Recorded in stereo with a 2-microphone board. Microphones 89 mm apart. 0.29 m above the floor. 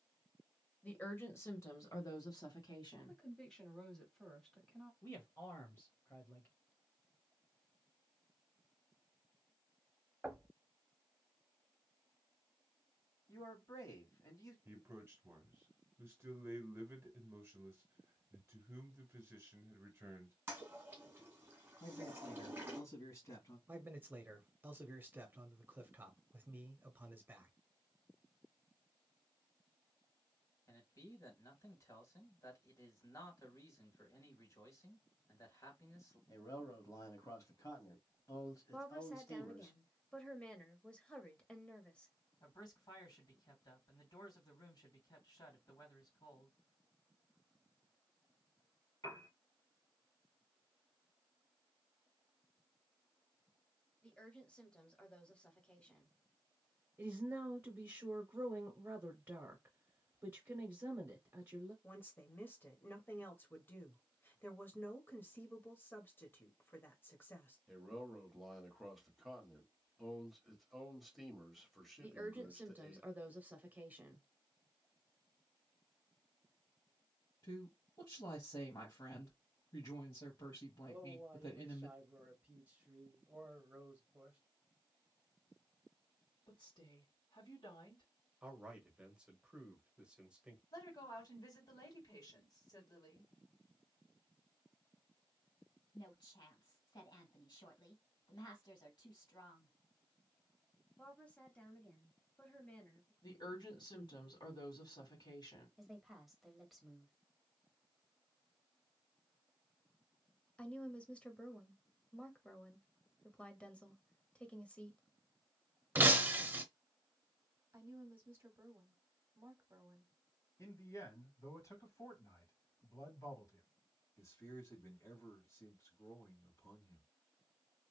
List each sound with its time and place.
0.8 s a woman speaking: 15° left (ahead or behind), 1.2 m; by 3.2 s 55° left (ahead or behind), 2 m
3.0 s a woman speaking: 5° left (ahead or behind), 1.5 m
5.0 s a man speaking: 25° left (ahead or behind), 1.3 m
10.2 s knocking: 15° right (ahead or behind), 1.4 m
13.3 s a man speaking: 45° left (ahead or behind), 2 m
14.7 s a man speaking: 25° right (ahead or behind), 1.9 m
20.5 s a toilet flushing: 25° right (ahead or behind), 1.8 m
21.8 s a man speaking: 40° left (ahead or behind), 1.9 m
23.7 s a man speaking: 25° right (ahead or behind), 0.9 m
30.7 s a man speaking: 40° left (ahead or behind), 2 m
36.3 s a man speaking: 40° left (ahead or behind), 1.6 m
38.7 s a woman speaking: 10° left (ahead or behind), 0.9 m
42.4 s a man speaking: 50° left (ahead or behind), 2.5 m
49.0 s a piano: 45° left (ahead or behind), 2 m
54.0 s a woman speaking: 10° left (ahead or behind), 1.6 m
57.0 s a woman speaking: 25° right (ahead or behind), 0.9 m
61.8 s a woman speaking: 25° left (ahead or behind), 1.0 m
67.7 s a man speaking: centre (ahead or behind), 1.5 m
72.0 s a woman speaking: 20° right (ahead or behind), 1.0 m
77.4 s a woman speaking: 45° left (ahead or behind), 1.4 m
80.9 s a man speaking: 20° right (ahead or behind), 1.6 m
86.5 s a woman speaking: 55° left (ahead or behind), 2 m
88.4 s a man speaking: 15° right (ahead or behind), 1.3 m
90.7 s a woman speaking: 50° left (ahead or behind), 2.5 m
95.9 s a woman speaking: 55° left (ahead or behind), 2 m
101.0 s a woman speaking: 15° left (ahead or behind), 1.3 m
103.2 s a woman speaking: 50° left (ahead or behind), 2 m
105.8 s a woman speaking: centre (ahead or behind), 1.2 m
110.6 s a woman speaking: 15° left (ahead or behind), 0.9 m
116.0 s breaking glass: 25° right (ahead or behind), 0.7 m
117.7 s a woman speaking: 30° right (ahead or behind), 1.4 m
120.6 s a man speaking: 40° left (ahead or behind), 2.5 m
124.2 s a man speaking: 35° left (ahead or behind), 2 m